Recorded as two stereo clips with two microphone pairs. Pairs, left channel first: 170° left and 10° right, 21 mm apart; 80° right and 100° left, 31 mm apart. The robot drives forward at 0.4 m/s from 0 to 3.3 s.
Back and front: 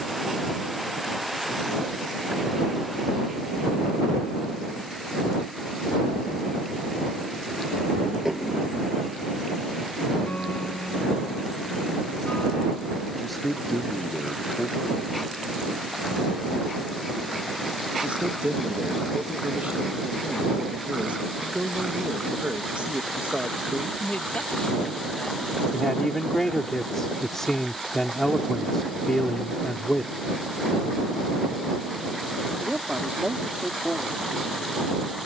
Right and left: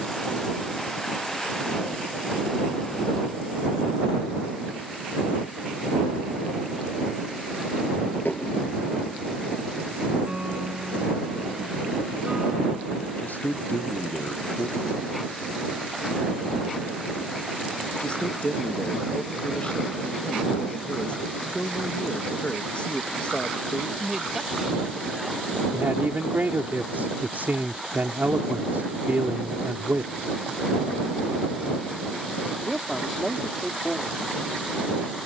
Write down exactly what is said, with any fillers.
Just keep getting there, perfect. Just keep getting there. Everything's under control. Everything's under control. What's going on here? First, see if you've got faith. It had even greater gifts, it seemed, than eloquence, feeling, and wit. Your father's language so forward.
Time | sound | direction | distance
8.2 | dishes clattering | 75° right | ?
10.3 | a piano | 160° left | ?
13.2 | a man speaking | 100° right | ?
18.0 | a man speaking | 30° right | ?
24.0 | a woman speaking | straight behind | ?
25.7 | a man speaking | 100° left | ?
32.6 | a man speaking | 15° left | ?